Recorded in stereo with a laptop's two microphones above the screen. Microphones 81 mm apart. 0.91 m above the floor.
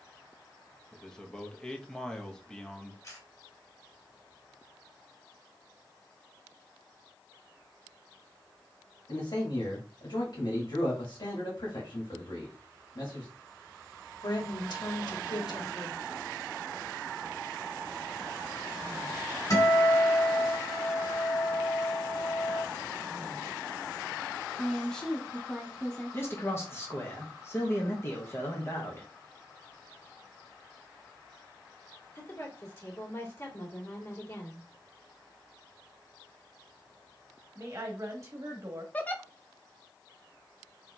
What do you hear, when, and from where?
0.9 s a man speaking: 10° left (ahead or behind), 0.9 m
3.0 s a camera shutter: 40° left (ahead or behind), 2.5 m
9.1 s a man speaking: 65° left (ahead or behind), 1.8 m
14.2 s a woman speaking: 60° left (ahead or behind), 1.6 m
19.5 s a guitar: 45° left (ahead or behind), 2.5 m
24.6 s a woman speaking: 10° left (ahead or behind), 0.6 m
26.1 s a man speaking: 30° left (ahead or behind), 0.9 m
32.1 s a woman speaking: 30° left (ahead or behind), 2.0 m
37.5 s a woman speaking: 35° right (ahead or behind), 1.1 m
38.9 s a giggle: 20° left (ahead or behind), 0.6 m